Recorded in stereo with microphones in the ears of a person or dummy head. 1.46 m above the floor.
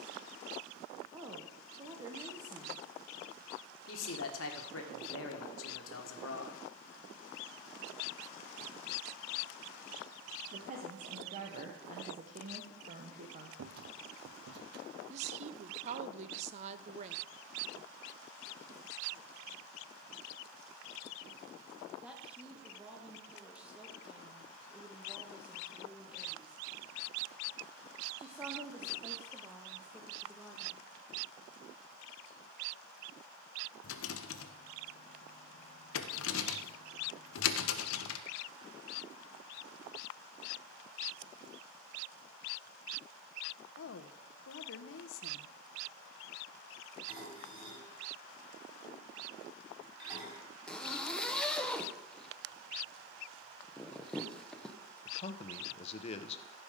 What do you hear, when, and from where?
1.1 s a woman speaking: 20° right (ahead or behind), 0.9 m
3.9 s a man speaking: 80° left, 1.3 m
10.5 s a woman speaking: 45° right (ahead or behind), 1.1 m
13.6 s a rattle: 60° right (ahead or behind), 0.5 m
15.1 s a woman speaking: 40° right (ahead or behind), 0.6 m
22.0 s a woman speaking: 5° right (ahead or behind), 1.8 m
28.2 s a woman speaking: 5° right (ahead or behind), 0.8 m
33.8 s a rattle: 75° left (ahead or behind), 0.8 m
43.8 s a woman speaking: 75° left (ahead or behind), 0.8 m
47.1 s dishes clattering: 25° right (ahead or behind), 6 m
50.7 s a zipper: 5° left (ahead or behind), 0.7 m
55.0 s a man speaking: 35° left (ahead or behind), 0.8 m